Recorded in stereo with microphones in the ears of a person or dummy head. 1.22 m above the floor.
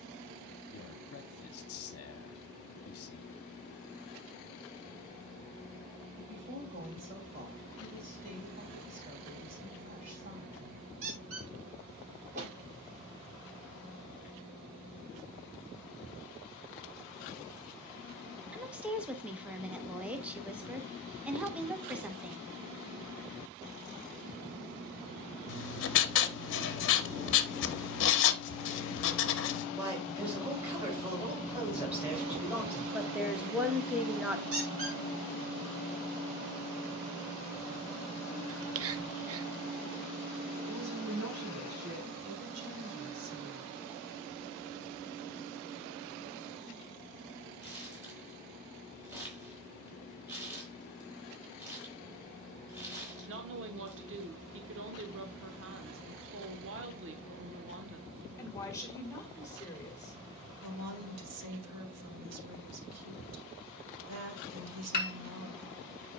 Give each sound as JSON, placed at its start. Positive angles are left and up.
{"t": 0.7, "sound": "a man speaking", "side_deg": 65, "distance_m": 1.0}
{"t": 6.2, "sound": "a woman speaking", "side_deg": -50, "distance_m": 3.5}
{"t": 11.0, "sound": "a squeak", "side_deg": -70, "distance_m": 2.5}
{"t": 12.3, "sound": "a door slam", "side_deg": -45, "distance_m": 2.5}
{"t": 18.5, "sound": "a woman speaking", "side_deg": -10, "distance_m": 0.9}
{"t": 25.5, "sound": "writing", "side_deg": 65, "distance_m": 0.9}
{"t": 29.8, "sound": "a man speaking", "side_deg": -10, "distance_m": 6.0}
{"t": 32.9, "sound": "a woman speaking", "side_deg": -5, "distance_m": 0.9}
{"t": 34.5, "sound": "a squeak", "side_deg": -45, "distance_m": 1.6}
{"t": 38.5, "sound": "whispering", "side_deg": -70, "distance_m": 0.7}
{"t": 40.6, "sound": "a woman speaking", "side_deg": -80, "distance_m": 2.5}
{"t": 47.6, "sound": "crumpling", "side_deg": -10, "distance_m": 4.0}
{"t": 53.2, "sound": "a woman speaking", "side_deg": -60, "distance_m": 1.0}
{"t": 58.4, "sound": "a woman speaking", "side_deg": 15, "distance_m": 1.8}
{"t": 60.6, "sound": "a woman speaking", "side_deg": -80, "distance_m": 2.0}
{"t": 64.9, "sound": "a piano", "side_deg": 50, "distance_m": 0.9}